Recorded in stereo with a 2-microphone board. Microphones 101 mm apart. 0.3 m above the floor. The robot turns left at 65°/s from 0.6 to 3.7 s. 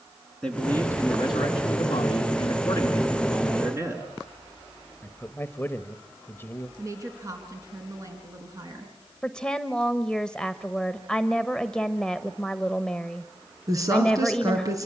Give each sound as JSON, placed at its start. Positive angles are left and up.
{"t": 0.4, "sound": "a man speaking", "azimuth_deg": 170, "distance_m": 4.0}
{"t": 5.0, "sound": "a man speaking", "side_deg": 20, "distance_m": 1.1}
{"t": 6.8, "sound": "a woman speaking", "side_deg": -35, "distance_m": 4.0}
{"t": 9.2, "sound": "a woman speaking", "side_deg": 5, "distance_m": 1.0}
{"t": 13.7, "sound": "a woman speaking", "side_deg": -35, "distance_m": 5.0}